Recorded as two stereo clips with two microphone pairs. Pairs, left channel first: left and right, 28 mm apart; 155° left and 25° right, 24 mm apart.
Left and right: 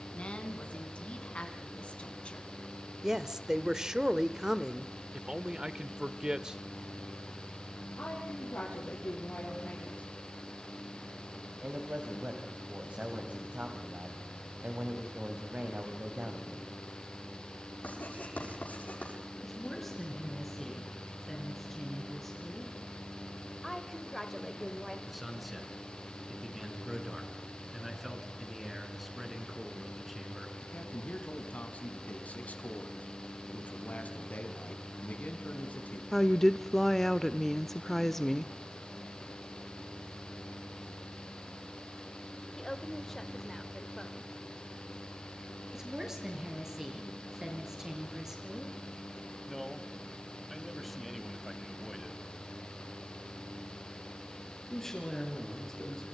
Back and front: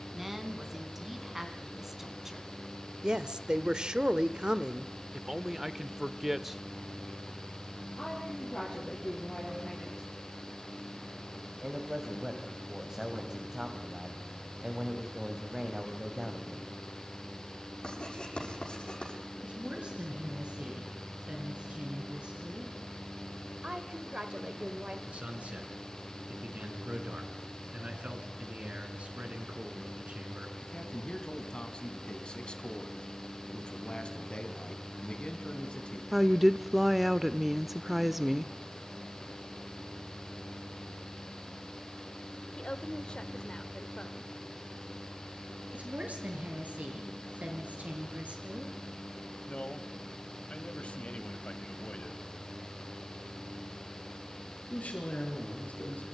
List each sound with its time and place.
0.1 s a woman speaking: 50° left, 3.5 m
3.0 s a woman speaking: 35° right, 1.2 m
5.1 s a man speaking: 90° right, 1.1 m
8.0 s a woman speaking: 90° left, 8 m
11.6 s a man speaking: 95° right, 2.5 m
17.8 s writing: 100° left, 8.5 m
19.4 s a woman speaking: 10° left, 4.5 m
23.6 s a woman speaking: 10° left, 1.8 m
25.1 s a man speaking: straight ahead, 4 m
30.6 s a man speaking: 105° left, 3.5 m
36.1 s a woman speaking: 40° left, 0.8 m
42.6 s a woman speaking: 160° left, 1.1 m
45.7 s a woman speaking: 15° right, 6 m
49.5 s a man speaking: 175° left, 2 m
54.7 s a woman speaking: 165° left, 7.5 m